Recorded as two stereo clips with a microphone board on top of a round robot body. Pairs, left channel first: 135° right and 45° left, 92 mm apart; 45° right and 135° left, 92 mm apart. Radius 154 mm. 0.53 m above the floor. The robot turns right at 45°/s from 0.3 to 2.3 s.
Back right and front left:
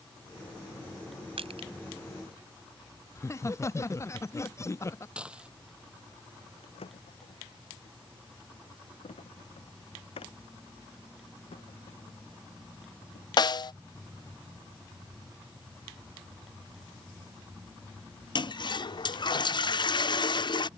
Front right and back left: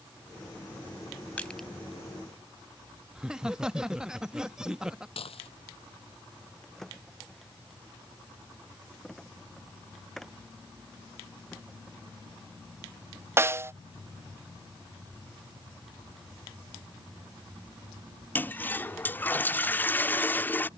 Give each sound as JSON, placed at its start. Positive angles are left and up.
{"t": 1.4, "sound": "crushing", "azimuth_deg": 30}
{"t": 3.1, "sound": "laughter", "azimuth_deg": -150}
{"t": 5.2, "sound": "dishes clattering", "azimuth_deg": -35}
{"t": 6.6, "sound": "a drawer", "azimuth_deg": -130}
{"t": 13.4, "sound": "a snare drum", "azimuth_deg": -165}
{"t": 18.4, "sound": "a toilet flushing", "azimuth_deg": -110}